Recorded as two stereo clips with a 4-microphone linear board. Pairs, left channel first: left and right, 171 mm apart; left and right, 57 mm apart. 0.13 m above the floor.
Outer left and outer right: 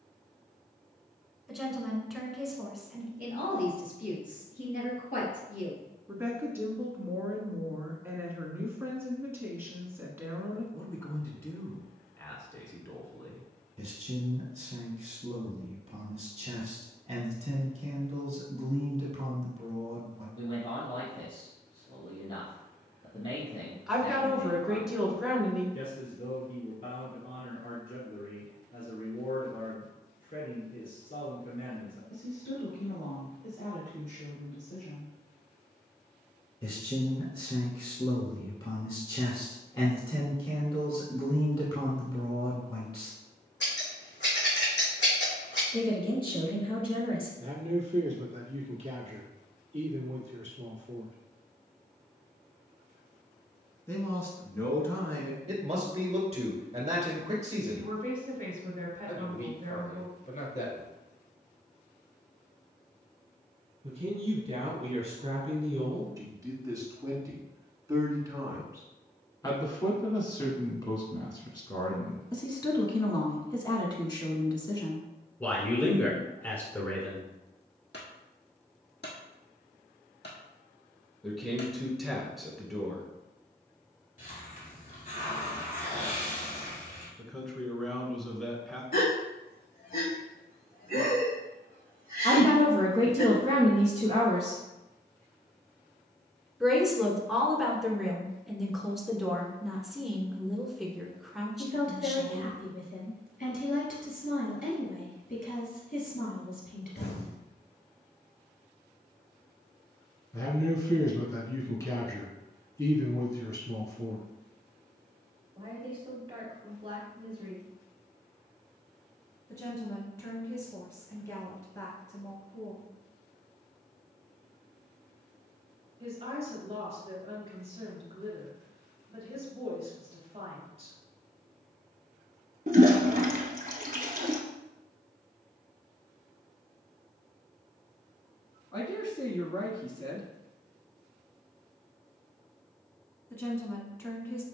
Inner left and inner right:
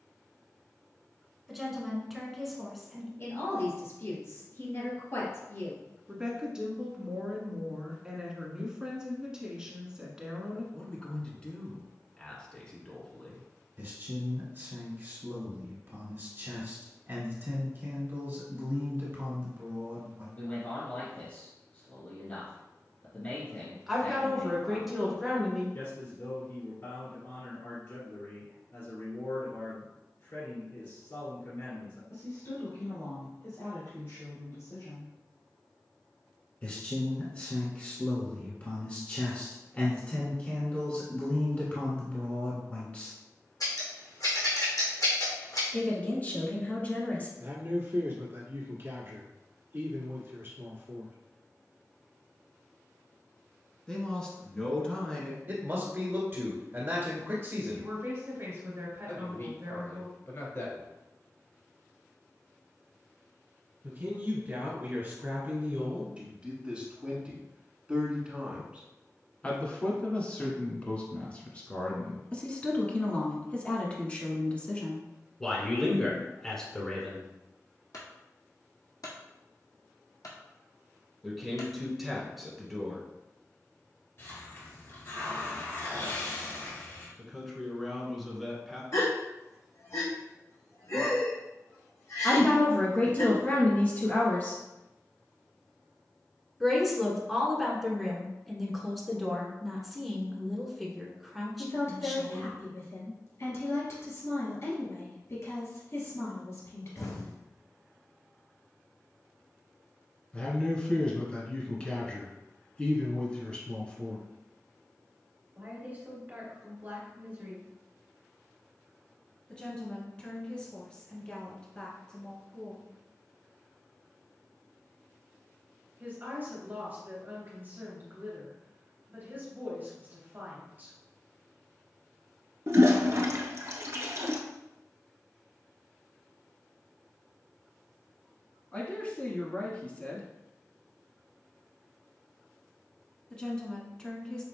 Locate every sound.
1.5 s a woman speaking: centre (ahead or behind), 1.1 m
3.2 s a woman speaking: 50° left (ahead or behind), 1.9 m
6.1 s a woman speaking: 15° right (ahead or behind), 1.0 m
10.7 s a man speaking: 15° left (ahead or behind), 1.3 m
13.8 s a man speaking: 40° right (ahead or behind), 1.8 m
20.4 s a man speaking: 30° left (ahead or behind), 1.7 m
23.9 s a woman speaking: 5° right (ahead or behind), 1.4 m
25.7 s a man speaking: 50° left (ahead or behind), 1.8 m
32.1 s a woman speaking: 60° left (ahead or behind), 2.5 m
36.6 s a man speaking: 25° left (ahead or behind), 1.2 m
43.6 s scissors: 80° left, 2 m
45.7 s a woman speaking: 30° left (ahead or behind), 1.4 m
47.4 s a man speaking: 40° right (ahead or behind), 1.4 m
53.9 s a man speaking: 15° left (ahead or behind), 1.4 m
55.5 s a man speaking: 40° right (ahead or behind), 1.6 m
57.7 s a woman speaking: 50° right (ahead or behind), 1.7 m
59.1 s a man speaking: 45° left (ahead or behind), 1.9 m
63.8 s a man speaking: 35° right (ahead or behind), 2.0 m
66.2 s a man speaking: 20° right (ahead or behind), 1.2 m
69.4 s a man speaking: 20° left (ahead or behind), 1.3 m
72.3 s a woman speaking: 20° left (ahead or behind), 1.1 m
75.4 s a man speaking: 10° left (ahead or behind), 1.1 m
77.9 s a clunk: 75° left (ahead or behind), 1.3 m
81.2 s a man speaking: centre (ahead or behind), 1.1 m
84.2 s a hiss: 50° left (ahead or behind), 1.9 m
87.2 s a man speaking: centre (ahead or behind), 1.1 m
88.9 s a gasp: 55° left (ahead or behind), 1.4 m
92.2 s a woman speaking: 35° left (ahead or behind), 1.5 m
96.6 s a woman speaking: centre (ahead or behind), 1.2 m
101.6 s a woman speaking: 55° left (ahead or behind), 2.5 m
107.0 s an explosion: 65° left (ahead or behind), 1.3 m
110.3 s a man speaking: 20° left (ahead or behind), 1.4 m
115.5 s a woman speaking: 30° right (ahead or behind), 1.9 m
119.5 s a woman speaking: 20° left (ahead or behind), 1.2 m
126.0 s a woman speaking: 35° right (ahead or behind), 2.0 m
132.7 s a toilet flushing: 50° right (ahead or behind), 0.7 m
138.7 s a man speaking: 25° left (ahead or behind), 1.1 m
143.3 s a woman speaking: 15° left (ahead or behind), 1.1 m